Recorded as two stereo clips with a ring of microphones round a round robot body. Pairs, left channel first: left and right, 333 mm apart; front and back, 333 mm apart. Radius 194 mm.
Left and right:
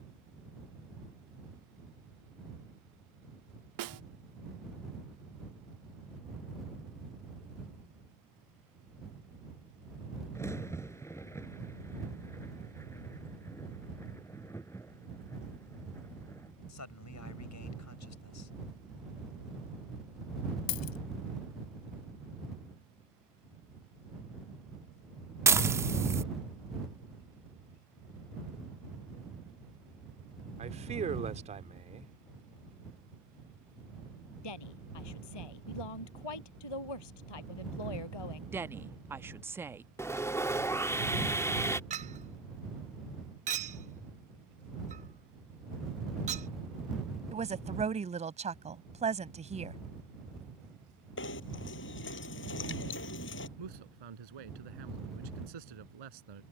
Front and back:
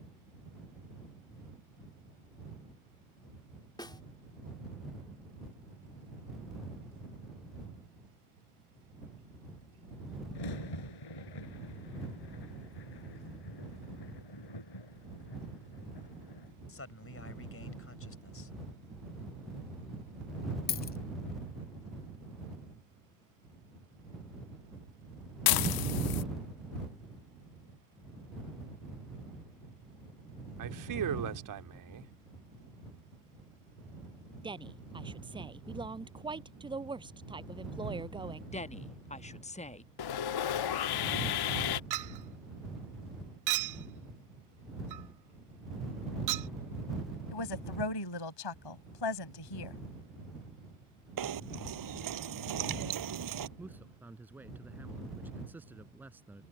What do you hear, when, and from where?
3.8 s a snare drum: 80° right
10.3 s a crack: 10° left
16.7 s a man speaking: 50° left
20.7 s a dropped coin: 65° left
25.5 s dishes clattering: 5° right
30.6 s a man speaking: 160° right
34.4 s a woman speaking: 105° left
38.5 s a woman speaking: 20° right
40.0 s sawing: 5° left
41.9 s a clink: 155° right
47.3 s a woman speaking: 20° right
51.2 s knocking: 150° left
53.6 s a man speaking: 95° right